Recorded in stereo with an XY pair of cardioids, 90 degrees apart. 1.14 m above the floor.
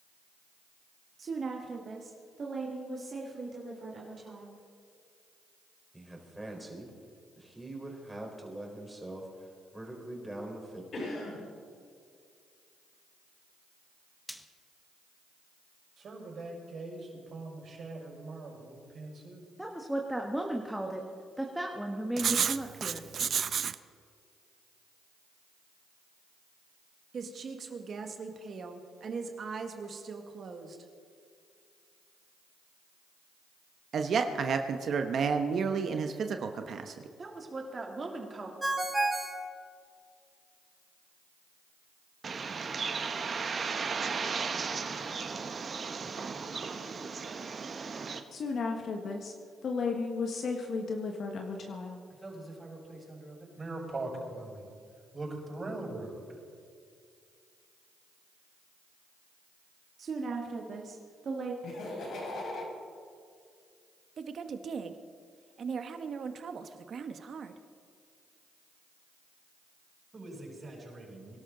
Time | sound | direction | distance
1.2 | a woman speaking | 50° right | 1.3 m
5.9 | a man speaking | 10° right | 4.5 m
10.9 | a cough | 60° left | 7.5 m
14.3 | frying | 5° left | 1.1 m
16.0 | a man speaking | 55° right | 6 m
19.6 | a woman speaking | 5° right | 1.4 m
22.2 | writing | 55° right | 0.6 m
27.1 | a woman speaking | 55° right | 1.9 m
33.9 | a man speaking | 60° right | 1.0 m
37.2 | a woman speaking | 35° right | 3 m
38.6 | a ringtone | 10° right | 2 m
42.2 | a bird | 45° right | 1.2 m
48.3 | a woman speaking | 60° left | 1.5 m
52.1 | a man speaking | 15° right | 6 m
53.6 | a man speaking | 35° right | 7.5 m
60.0 | a woman speaking | 50° right | 1.8 m
61.6 | laughter | 70° left | 6.5 m
64.2 | a woman speaking | 55° right | 1.3 m
70.1 | a man speaking | 35° right | 7.5 m